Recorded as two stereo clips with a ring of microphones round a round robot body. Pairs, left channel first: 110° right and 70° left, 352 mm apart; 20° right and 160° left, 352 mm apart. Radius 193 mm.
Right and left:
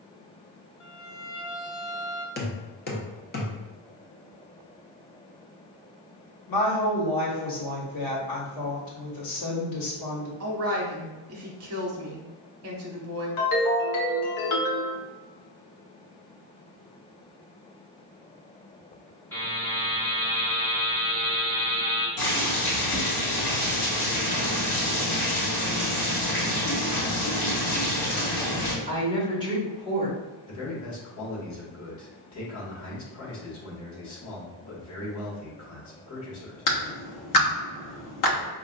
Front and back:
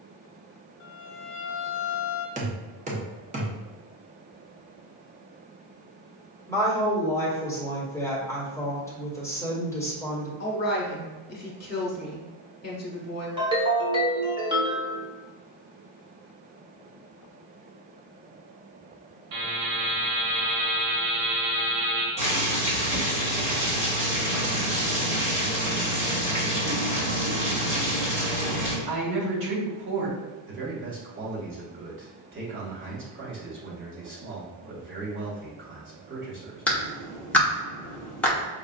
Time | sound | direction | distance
0.8 | a violin | 85° right | 0.5 m
2.4 | knocking | 150° right | 0.9 m
6.5 | a woman speaking | 105° right | 1.5 m
10.4 | a woman speaking | 35° left | 0.9 m
13.4 | a ringtone | 125° right | 1.2 m
19.3 | a buzzer | 160° left | 1.9 m
22.2 | boiling | 130° right | 1.8 m
28.9 | a woman speaking | 170° left | 1.9 m
30.5 | a man speaking | 150° right | 1.7 m
36.7 | a clap | 110° right | 1.1 m